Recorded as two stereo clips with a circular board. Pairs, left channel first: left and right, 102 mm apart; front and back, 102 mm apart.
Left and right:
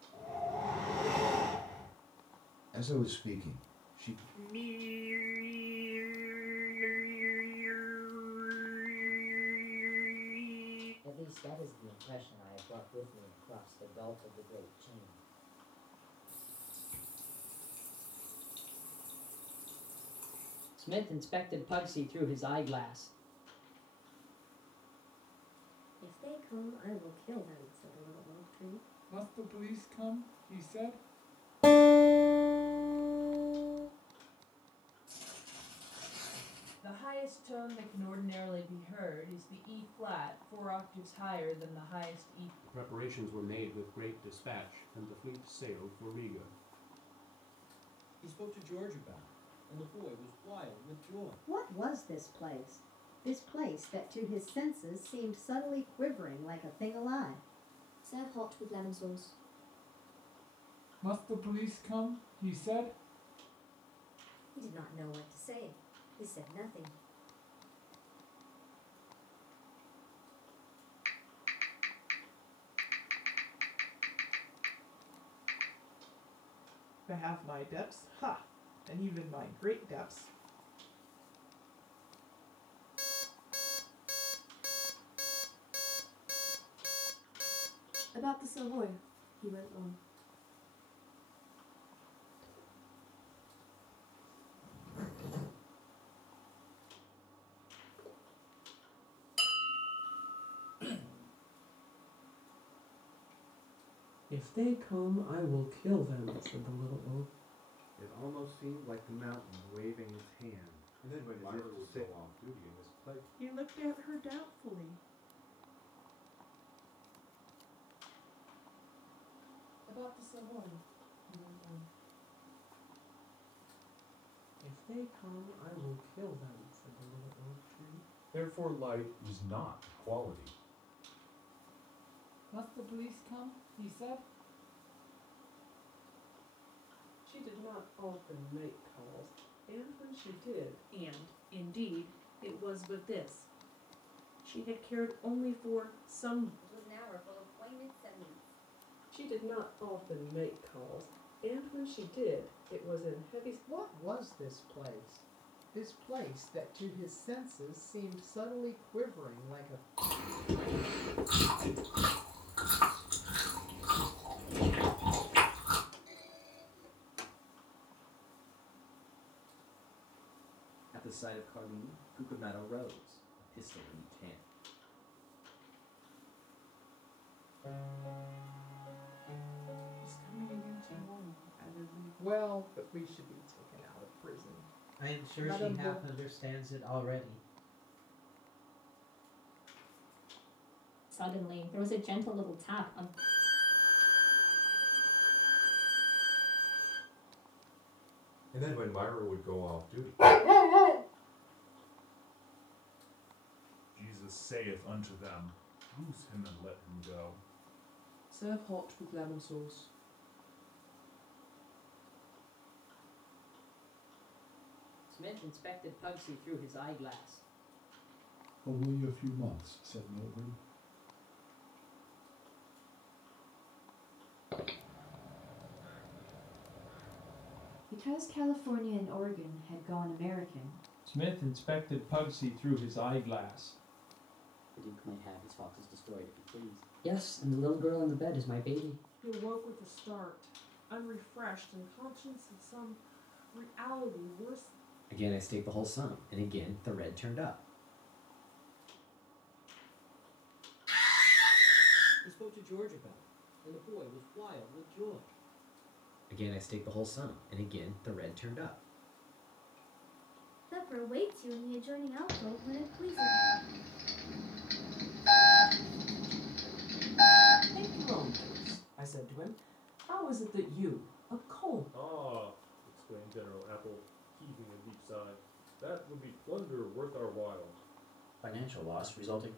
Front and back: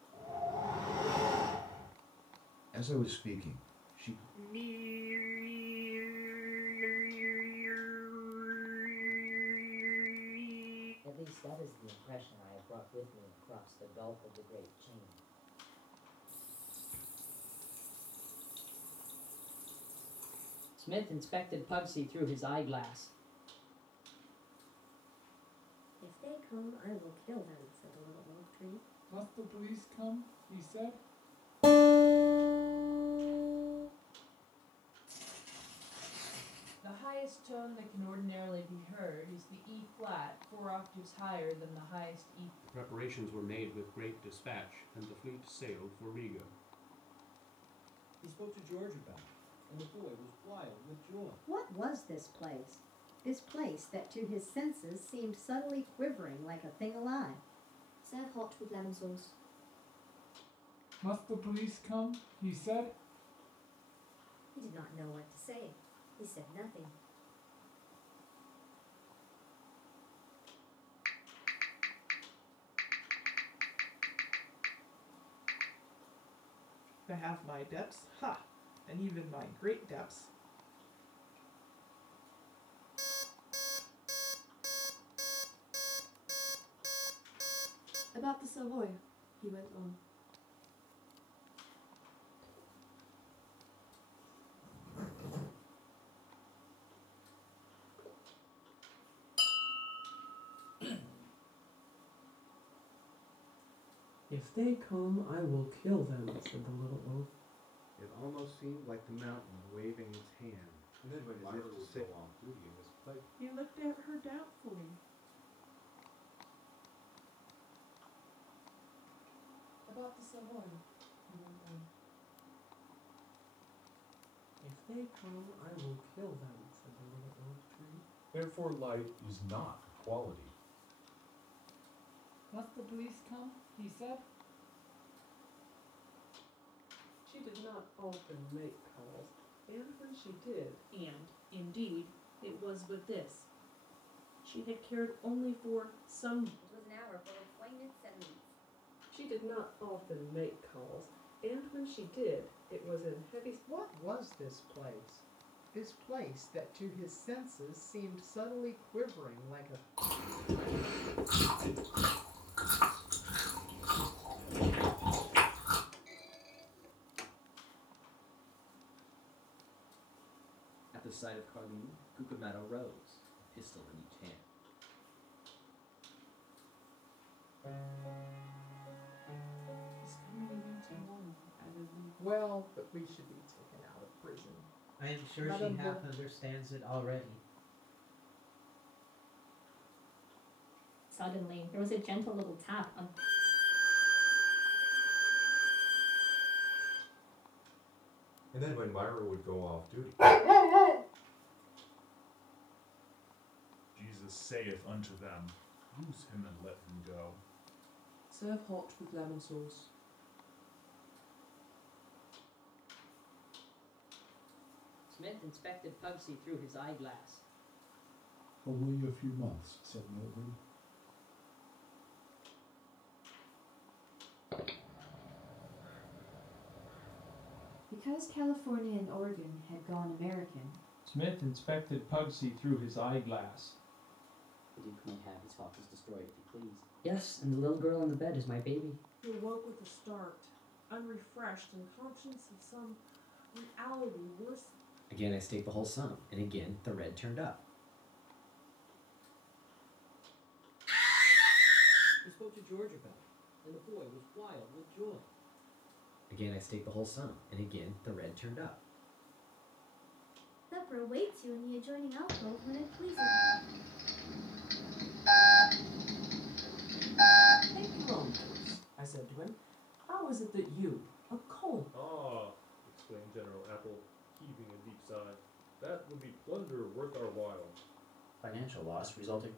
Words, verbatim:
As I was speaking, she At least that is the impression I have brought with me across the gulf of the great chain. Smith inspected Pugsy through his eyeglass. If they come, I will kill them, said the little oak tree. Must the police come? He said. The highest tone that can ordinarily be heard is the E flat, four octaves higher than the highest E. Preparations were made with great dispatch, and the fleet sailed for Riga. He spoke to George about it, and the boy was wild with joy. What was this place? This place that to his senses seemed suddenly quivering like a thing alive. Serve hot with lemon sauce. Must the police come? He said. He did not know what to say. He said nothing. To have my depths, ha, and even my great depths. About the Savoy, he went on. If they come, I will kill them, said the little oak. It almost seemed like the mountain waving its hand. And then when Myra would go off duty in this place. He looked at her doubtfully. About the Savoy, he went on. If they come, I will kill them, said the little oak tree. Therefore light is not quality. Must the police come? He said. She did not often make calls, and when she did, and, indeed, it was but this. She had cared only for some... It was an hour full of poignant sentiments. She did not often make calls, and when she did, it was in heavy... What was this place? This place that to his senses seemed suddenly quivering like a... At the sight of Carlene, Cucumetto rose, a pistol in each hand. He's coming again tomorrow, added Lee. Well, but we should be taken out of prison. I am sure Madame she half understands it already. Suddenly, there was a gentle little tap on... And then when Myra would go off duty... Jesus saith unto them, loose him and let him go. Serve hot with lemon sauce. Smith inspected Pugsy through his eyeglass. Only a few months, said Mildred. Because California and Oregon had gone American. Smith inspected Pugsy through his eyeglass. The Duke may have his foxes destroyed if he please. Yes, and the little girl in the bed is my baby. He awoke with a start, unrefreshed and conscious of some reality worse. Again I state the whole sum, and again the red turned up. He spoke to George about it, and the boy was wild with joy. Again I state the whole sum, and again the red turned up. Supper awaits you in the adjoining alcove when it pleases you. Take your own course, I said to him. How is it that you, a coal... Ah, exclaimed General Apple, heaving a deep sigh. That would be plunder worth our while. Financial loss resulting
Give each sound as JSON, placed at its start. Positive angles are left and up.
{"t": 0.1, "sound": "a whoosh", "azimuth_deg": 180, "distance_m": 2.0}
{"t": 2.7, "sound": "a man speaking", "azimuth_deg": -110, "distance_m": 1.8}
{"t": 4.3, "sound": "singing", "azimuth_deg": 50, "distance_m": 1.7}
{"t": 11.0, "sound": "a man speaking", "azimuth_deg": 75, "distance_m": 2.5}
{"t": 16.3, "sound": "a running tap", "azimuth_deg": -165, "distance_m": 1.9}
{"t": 20.8, "sound": "a man speaking", "azimuth_deg": -135, "distance_m": 2.5}
{"t": 26.0, "sound": "a woman speaking", "azimuth_deg": 50, "distance_m": 1.3}
{"t": 29.1, "sound": "a man speaking", "azimuth_deg": 170, "distance_m": 1.3}
{"t": 31.6, "sound": "a guitar", "azimuth_deg": 170, "distance_m": 1.1}
{"t": 35.1, "sound": "tearing paper", "azimuth_deg": -110, "distance_m": 2.5}
{"t": 36.8, "sound": "a woman speaking", "azimuth_deg": 145, "distance_m": 1.6}
{"t": 42.6, "sound": "a man speaking", "azimuth_deg": -85, "distance_m": 1.6}
{"t": 48.2, "sound": "a man speaking", "azimuth_deg": 175, "distance_m": 1.6}
{"t": 51.5, "sound": "a woman speaking", "azimuth_deg": 95, "distance_m": 1.3}
{"t": 58.0, "sound": "a woman speaking", "azimuth_deg": 75, "distance_m": 2.0}
{"t": 61.0, "sound": "a man speaking", "azimuth_deg": -110, "distance_m": 2.5}
{"t": 64.5, "sound": "a woman speaking", "azimuth_deg": 130, "distance_m": 1.6}
{"t": 71.0, "sound": "typing on a keyboard", "azimuth_deg": -80, "distance_m": 0.9}
{"t": 77.1, "sound": "a woman speaking", "azimuth_deg": -90, "distance_m": 1.8}
{"t": 83.0, "sound": "an alarm clock", "azimuth_deg": -155, "distance_m": 0.5}
{"t": 88.1, "sound": "a woman speaking", "azimuth_deg": -130, "distance_m": 1.1}
{"t": 92.4, "sound": "a zipper", "azimuth_deg": 65, "distance_m": 2.0}
{"t": 99.4, "sound": "a bell", "azimuth_deg": 180, "distance_m": 0.8}
{"t": 100.8, "sound": "throat clearing", "azimuth_deg": 25, "distance_m": 1.0}
{"t": 104.3, "sound": "a woman speaking", "azimuth_deg": -145, "distance_m": 2.5}
{"t": 106.3, "sound": "breathing", "azimuth_deg": 115, "distance_m": 1.3}
{"t": 108.0, "sound": "a man speaking", "azimuth_deg": -100, "distance_m": 1.1}
{"t": 111.0, "sound": "a man speaking", "azimuth_deg": 50, "distance_m": 2.0}
{"t": 113.4, "sound": "a woman speaking", "azimuth_deg": -170, "distance_m": 1.1}
{"t": 119.9, "sound": "a woman speaking", "azimuth_deg": -125, "distance_m": 3.0}
{"t": 124.6, "sound": "a woman speaking", "azimuth_deg": -145, "distance_m": 2.5}
{"t": 128.3, "sound": "a man speaking", "azimuth_deg": -130, "distance_m": 3.0}
{"t": 132.5, "sound": "a man speaking", "azimuth_deg": -105, "distance_m": 2.5}
{"t": 137.3, "sound": "a woman speaking", "azimuth_deg": -140, "distance_m": 2.5}
{"t": 140.9, "sound": "a woman speaking", "azimuth_deg": 165, "distance_m": 1.3}
{"t": 146.6, "sound": "a woman speaking", "azimuth_deg": 105, "distance_m": 1.9}
{"t": 149.1, "sound": "a woman speaking", "azimuth_deg": 70, "distance_m": 2.5}
{"t": 153.7, "sound": "a woman speaking", "azimuth_deg": -105, "distance_m": 2.0}
{"t": 160.0, "sound": "chewing", "azimuth_deg": -125, "distance_m": 2.0}
{"t": 165.9, "sound": "a clunk", "azimuth_deg": -95, "distance_m": 0.7}
{"t": 170.9, "sound": "a man speaking", "azimuth_deg": 120, "distance_m": 1.2}
{"t": 177.6, "sound": "a piano", "azimuth_deg": 65, "distance_m": 2.5}
{"t": 180.0, "sound": "a woman speaking", "azimuth_deg": 160, "distance_m": 1.4}
{"t": 182.2, "sound": "a woman speaking", "azimuth_deg": -30, "distance_m": 1.1}
{"t": 185.0, "sound": "a man speaking", "azimuth_deg": 125, "distance_m": 1.6}
{"t": 191.1, "sound": "a woman speaking", "azimuth_deg": 70, "distance_m": 1.7}
{"t": 193.2, "sound": "a violin", "azimuth_deg": -105, "distance_m": 1.1}
{"t": 198.5, "sound": "a man speaking", "azimuth_deg": 50, "distance_m": 2.5}
{"t": 200.2, "sound": "a dog barking", "azimuth_deg": 85, "distance_m": 2.0}
{"t": 204.0, "sound": "a man speaking", "azimuth_deg": -75, "distance_m": 1.5}
{"t": 208.3, "sound": "a woman speaking", "azimuth_deg": 30, "distance_m": 1.2}
{"t": 215.1, "sound": "a man speaking", "azimuth_deg": 110, "distance_m": 1.8}
{"t": 218.7, "sound": "a man speaking", "azimuth_deg": 45, "distance_m": 3.0}
{"t": 224.5, "sound": "breathing", "azimuth_deg": -30, "distance_m": 1.3}
{"t": 227.9, "sound": "a woman speaking", "azimuth_deg": -160, "distance_m": 2.5}
{"t": 231.1, "sound": "a man speaking", "azimuth_deg": 55, "distance_m": 2.5}
{"t": 234.8, "sound": "a man speaking", "azimuth_deg": -130, "distance_m": 2.5}
{"t": 237.0, "sound": "a man speaking", "azimuth_deg": 70, "distance_m": 1.7}
{"t": 239.2, "sound": "a woman speaking", "azimuth_deg": -135, "distance_m": 1.6}
{"t": 245.1, "sound": "a man speaking", "azimuth_deg": 80, "distance_m": 1.6}
{"t": 250.9, "sound": "a scream", "azimuth_deg": 110, "distance_m": 2.0}
{"t": 252.2, "sound": "a man speaking", "azimuth_deg": 60, "distance_m": 1.6}
{"t": 256.3, "sound": "a man speaking", "azimuth_deg": 20, "distance_m": 1.1}
{"t": 260.7, "sound": "a woman speaking", "azimuth_deg": 40, "distance_m": 1.2}
{"t": 262.3, "sound": "an alarm", "azimuth_deg": -140, "distance_m": 1.9}
{"t": 267.7, "sound": "a woman speaking", "azimuth_deg": -145, "distance_m": 2.5}
{"t": 271.9, "sound": "a man speaking", "azimuth_deg": -105, "distance_m": 1.3}
{"t": 278.4, "sound": "a man speaking", "azimuth_deg": -115, "distance_m": 2.0}